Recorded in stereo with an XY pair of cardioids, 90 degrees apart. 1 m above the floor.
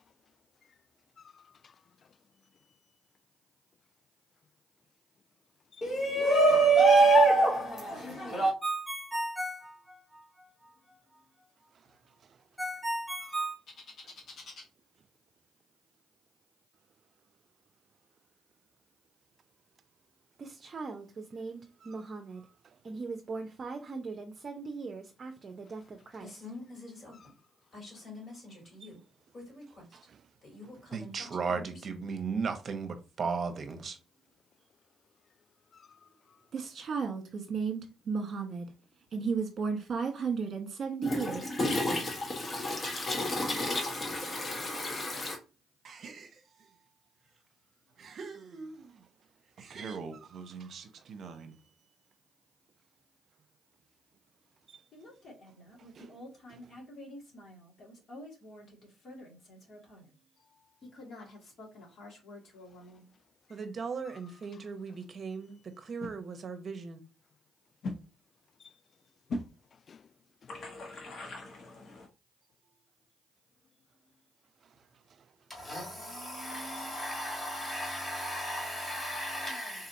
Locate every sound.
5.8 s a shout: 50° left, 1.8 m
8.6 s a ringtone: 5° left, 1.0 m
13.7 s a bird: 65° left, 1.4 m
20.4 s a woman speaking: 40° right, 0.6 m
26.2 s a woman speaking: 45° left, 3 m
30.9 s a man speaking: 45° right, 0.9 m
36.5 s a woman speaking: 50° right, 1.1 m
41.0 s a toilet flushing: 40° left, 1.0 m
45.9 s a gasp: 55° right, 0.9 m
49.6 s a man speaking: 60° right, 0.8 m
54.9 s a woman speaking: 60° left, 2.0 m
60.8 s a woman speaking: 65° left, 2.5 m
63.5 s a woman speaking: 40° right, 0.8 m
66.0 s a whoosh: 60° left, 0.8 m
70.5 s a splash: 65° left, 1.0 m
75.5 s a blender: 25° left, 1.6 m